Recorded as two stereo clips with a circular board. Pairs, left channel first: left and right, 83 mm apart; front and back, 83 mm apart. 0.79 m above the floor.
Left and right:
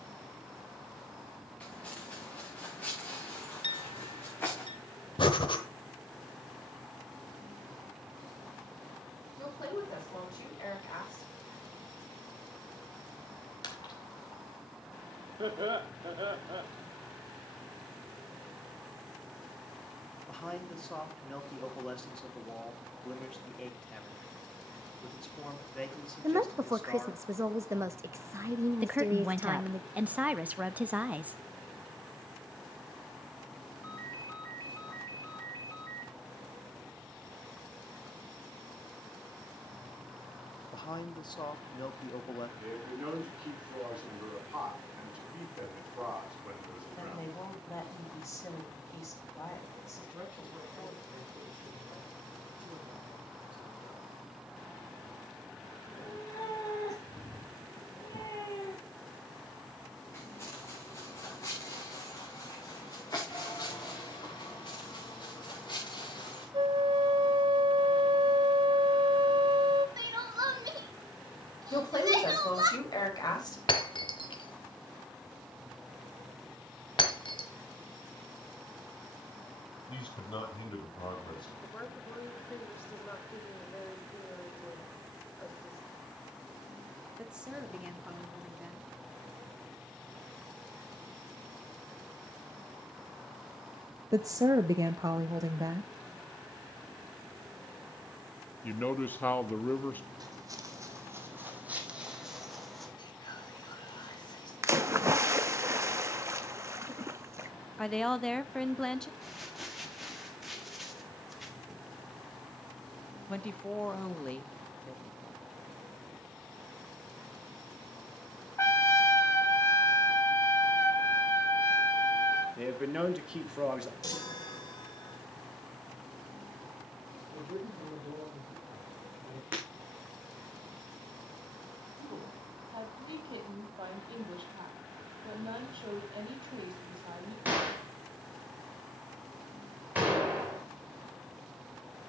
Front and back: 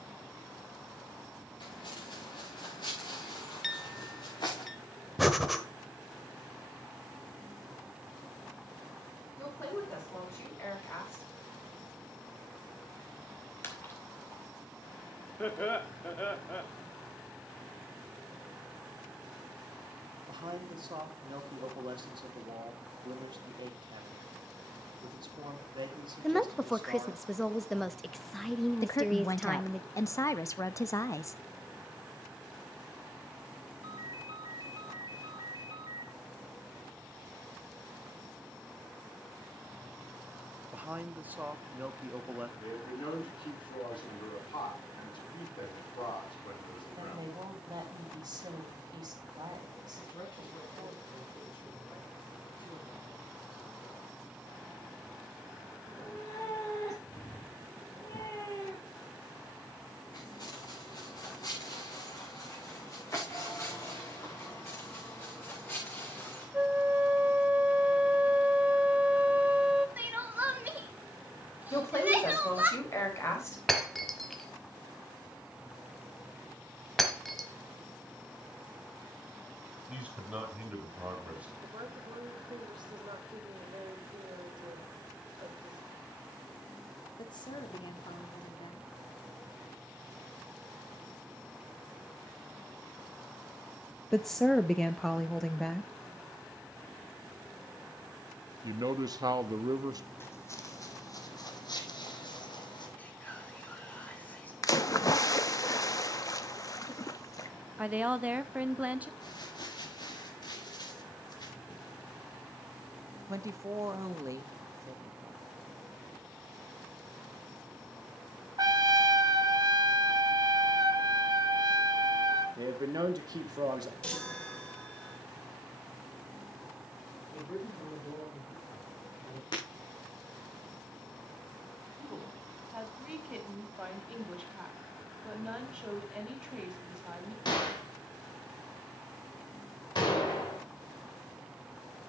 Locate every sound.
1.6 s footsteps: 15° left, 5.5 m; by 4.6 s 25° left, 4 m
3.6 s a clink: 95° left, 1.1 m
5.2 s breathing: 90° left, 1.2 m
9.4 s a woman speaking: 60° left, 6 m
13.6 s a splash: 60° left, 2.5 m
15.4 s laughter: 70° right, 1.5 m
20.3 s a man speaking: 170° left, 2 m
26.2 s a woman speaking: 85° right, 0.8 m
28.8 s a woman speaking: 25° right, 0.6 m
33.8 s a ringtone: 145° left, 2 m
40.7 s a man speaking: 110° left, 0.9 m
42.6 s a man speaking: 15° right, 7.5 m
47.0 s a woman speaking: 145° left, 3 m
50.0 s a man speaking: 20° right, 7 m
55.8 s a cat meowing: 45° left, 5.5 m
60.1 s footsteps: 30° left, 4.5 m; by 66.4 s 65° left, 5.5 m
66.5 s a flute: 105° right, 0.7 m
70.0 s crying: 115° right, 1.3 m
71.7 s a woman speaking: 55° left, 4 m
73.7 s breaking glass: 85° left, 1.3 m
79.9 s a man speaking: 105° left, 3.5 m
81.6 s a woman speaking: 155° left, 2.5 m
87.2 s a woman speaking: 10° right, 1.7 m
94.1 s a woman speaking: 85° right, 0.6 m
98.6 s a man speaking: 155° left, 0.7 m
100.2 s footsteps: 55° right, 1.6 m; by 102.9 s 5° left, 1.9 m
103.0 s whispering: 70° left, 1.8 m
104.6 s a splash: 40° right, 0.7 m
107.8 s a woman speaking: 160° left, 0.6 m
109.2 s crumpling: straight ahead, 1.9 m
113.3 s a woman speaking: 160° left, 0.9 m
118.6 s a trumpet: 145° left, 0.9 m
122.6 s a man speaking: 170° right, 1.7 m
124.0 s a chime: 75° left, 1.5 m
127.3 s a man speaking: 70° right, 3 m
129.5 s breaking glass: 25° right, 4.5 m
132.0 s a woman speaking: 100° right, 3 m
137.4 s a gunshot: 20° right, 3.5 m